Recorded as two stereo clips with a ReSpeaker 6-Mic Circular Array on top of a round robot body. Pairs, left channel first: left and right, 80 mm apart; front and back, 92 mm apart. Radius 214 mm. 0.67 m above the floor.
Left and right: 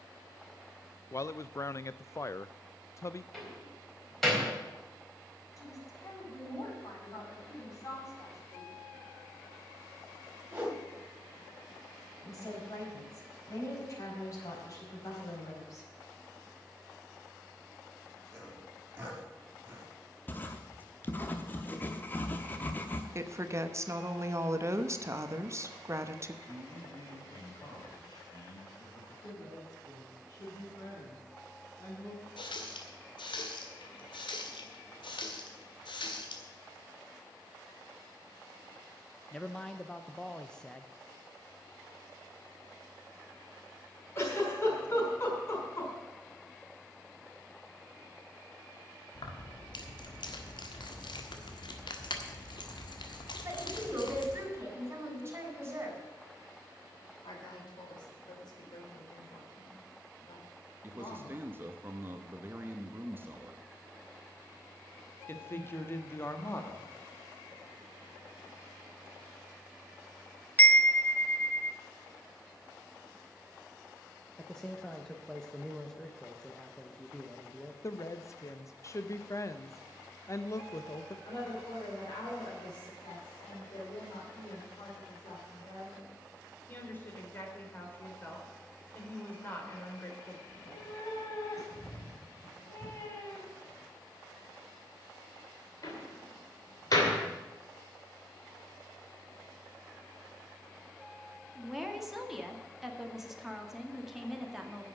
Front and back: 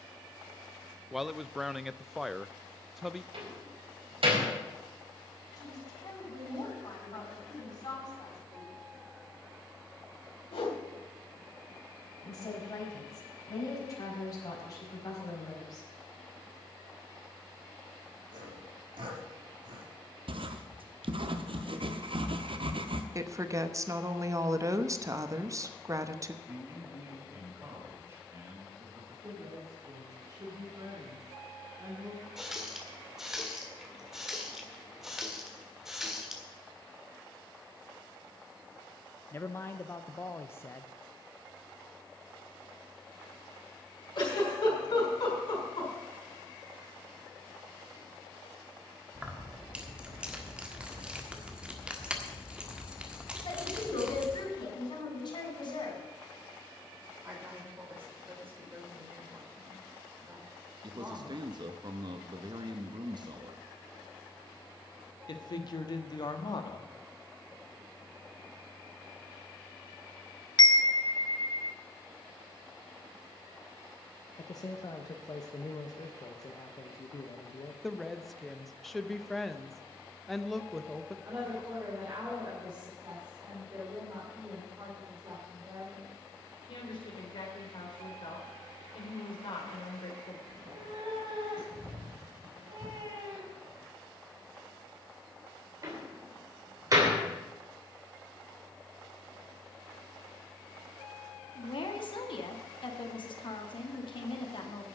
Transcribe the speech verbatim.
While it was browning at the fire, Tubby... It was terribly mortifying about the pretty socks last week. Instead of blankets, many of the travelers thought they should be buffalo robes. It forgets not only all it owes to others, gratitude. Never mind about the ball, he said. But you do know a bit of fruitcake and some of the cherry preserve. Our guide told us that those could go to the Vanderbilt camp. It was a stanza from the Bavarian broom seller. It figured in the Armada. At the same time took place the numerous earthquakes in Athens, Euboea, and Boeotia. The Redskins should be friends and look with open... Another quarter of an hour of this success, and there will not be any particles left in the barricade. He understood exactly how she had felt, and he was not an ungrateful people. Where is Sylvia? Echoed Missus Carleton, who came in at that moment.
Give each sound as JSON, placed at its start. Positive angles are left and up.
{"t": 1.1, "sound": "a man speaking", "azimuth_deg": 95, "distance_m": 0.5}
{"t": 3.3, "sound": "a door slam", "azimuth_deg": 180, "distance_m": 4.0}
{"t": 5.6, "sound": "a woman speaking", "azimuth_deg": 45, "distance_m": 6.5}
{"t": 10.5, "sound": "a whoosh", "azimuth_deg": -20, "distance_m": 3.0}
{"t": 12.2, "sound": "a woman speaking", "azimuth_deg": 45, "distance_m": 5.0}
{"t": 18.3, "sound": "sawing", "azimuth_deg": -155, "distance_m": 3.0}
{"t": 20.3, "sound": "writing", "azimuth_deg": 155, "distance_m": 0.8}
{"t": 23.1, "sound": "a woman speaking", "azimuth_deg": -135, "distance_m": 1.2}
{"t": 26.4, "sound": "a man speaking", "azimuth_deg": 120, "distance_m": 5.5}
{"t": 29.2, "sound": "a woman speaking", "azimuth_deg": 130, "distance_m": 6.5}
{"t": 32.4, "sound": "a running tap", "azimuth_deg": 95, "distance_m": 1.8}
{"t": 39.3, "sound": "a man speaking", "azimuth_deg": 20, "distance_m": 1.0}
{"t": 44.1, "sound": "a giggle", "azimuth_deg": 35, "distance_m": 5.5}
{"t": 49.1, "sound": "keys jangling", "azimuth_deg": 100, "distance_m": 1.7}
{"t": 53.4, "sound": "a woman speaking", "azimuth_deg": -30, "distance_m": 4.5}
{"t": 57.2, "sound": "a woman speaking", "azimuth_deg": 115, "distance_m": 4.5}
{"t": 60.8, "sound": "a man speaking", "azimuth_deg": -150, "distance_m": 1.0}
{"t": 65.3, "sound": "a man speaking", "azimuth_deg": 35, "distance_m": 1.6}
{"t": 70.6, "sound": "a chime", "azimuth_deg": 25, "distance_m": 1.1}
{"t": 74.4, "sound": "a man speaking", "azimuth_deg": 10, "distance_m": 1.5}
{"t": 77.8, "sound": "a woman speaking", "azimuth_deg": 85, "distance_m": 1.2}
{"t": 81.2, "sound": "a woman speaking", "azimuth_deg": 125, "distance_m": 3.5}
{"t": 86.7, "sound": "a woman speaking", "azimuth_deg": 30, "distance_m": 3.5}
{"t": 90.5, "sound": "a cat meowing", "azimuth_deg": 140, "distance_m": 3.0}
{"t": 95.8, "sound": "a door slam", "azimuth_deg": 130, "distance_m": 3.0}
{"t": 101.5, "sound": "a woman speaking", "azimuth_deg": -5, "distance_m": 2.5}